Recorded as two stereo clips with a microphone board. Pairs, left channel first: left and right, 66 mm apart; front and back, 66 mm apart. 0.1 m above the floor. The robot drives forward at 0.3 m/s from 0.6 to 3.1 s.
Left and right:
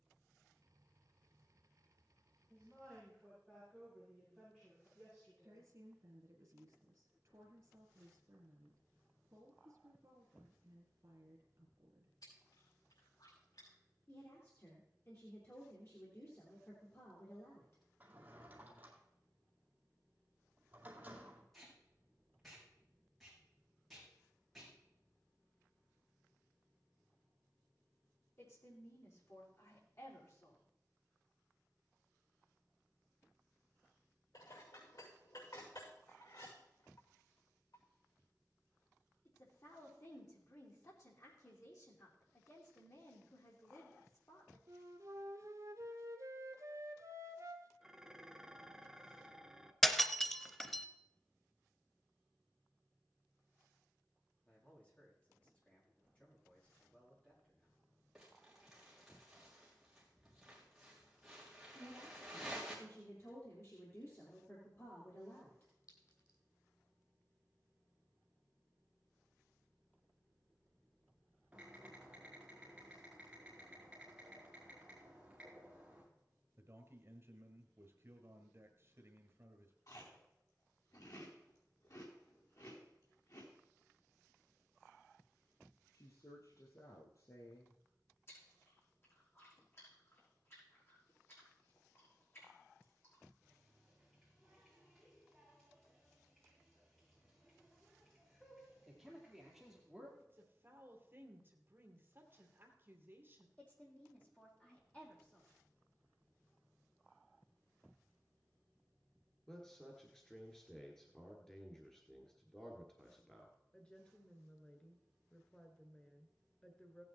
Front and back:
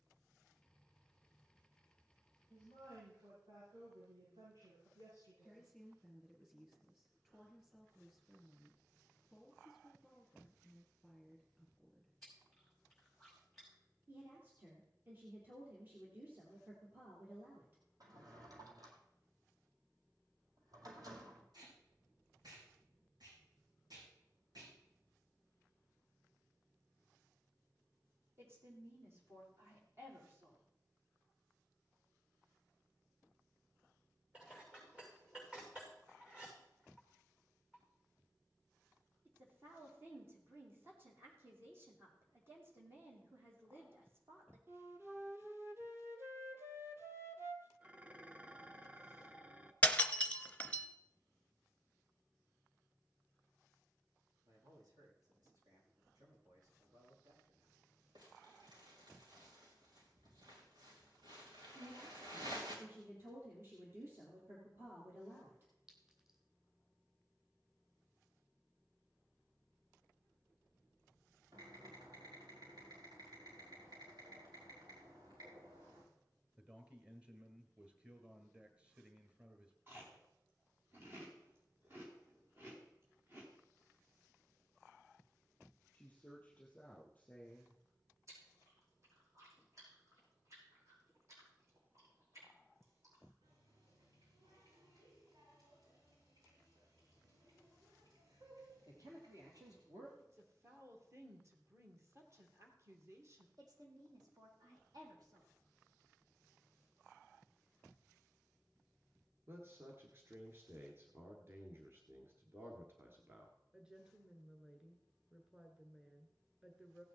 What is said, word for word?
His mind went back over the adventure of yesterday. Harry soon found that it was useless, tore himself loose for a moment, pulled his revolver, and fired upward. He had asked her, and she had told him she would do so if her papa would allow it. It's the meanest fork I ever saw. It's a foul thing to bring such an accusation up against a man who has lived a spotless... I have always heard, said Missus Grant, that drummer boys are well looked after now. He had asked her, and she had told him she would do so if her papa would allow it. The donkey engineman was killed on deck, sitting in front of his... She searched us out, saying... The chemical reactions were... It's a foul thing to bring such an accusation. It's the meanest fork I ever saw. But such extreme states are dangerous things to dogmatize about. A gentleman, milady, replied the man, at the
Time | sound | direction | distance
2.5 | a woman speaking | 165° left | 7.5 m
5.4 | a woman speaking | 95° right | 2 m
12.2 | chewing | 90° left | 5.5 m
14.1 | a woman speaking | 130° left | 3 m
18.0 | a drawer | 155° right | 2 m
21.5 | tape being pulled | 175° left | 6 m
28.4 | a woman speaking | 130° left | 6 m
34.3 | dishes clattering | 110° left | 7 m
39.2 | a woman speaking | 125° left | 4.5 m
44.7 | a flute | 125° right | 1.1 m
47.8 | dishes clattering | 165° right | 0.8 m
49.8 | breaking glass | 15° left | 0.7 m
54.4 | a man speaking | 160° left | 5.5 m
58.1 | crumpling | straight behind | 4.5 m
61.8 | a woman speaking | 130° left | 3.5 m
65.9 | a clink | 100° left | 2.5 m
71.5 | typing on a keyboard | 170° right | 4.5 m
76.6 | a man speaking | 115° right | 1.5 m
79.9 | chewing | 125° left | 4 m
85.9 | a woman speaking | 70° left | 3 m
88.3 | chewing | 140° left | 5.5 m
93.4 | a running tap | 170° left | 7.5 m
98.9 | a man speaking | straight behind | 3 m
100.2 | a woman speaking | 140° right | 2.5 m
103.6 | a woman speaking | 155° left | 4 m
109.5 | a man speaking | 165° left | 1.4 m
113.7 | a woman speaking | 130° left | 1.3 m